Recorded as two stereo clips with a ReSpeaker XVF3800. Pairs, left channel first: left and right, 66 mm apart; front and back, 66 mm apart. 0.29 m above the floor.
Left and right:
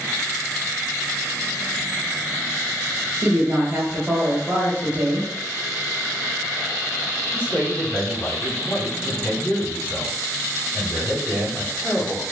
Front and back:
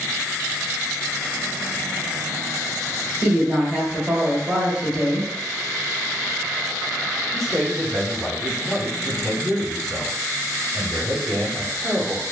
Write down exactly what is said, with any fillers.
He did not have to follow guard today. He stayed in bed and light his wife to take care of himself, and there had been a terrible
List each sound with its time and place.
3.2 s a woman speaking: 115° right, 1.0 m
7.3 s a man speaking: 75° left, 1.1 m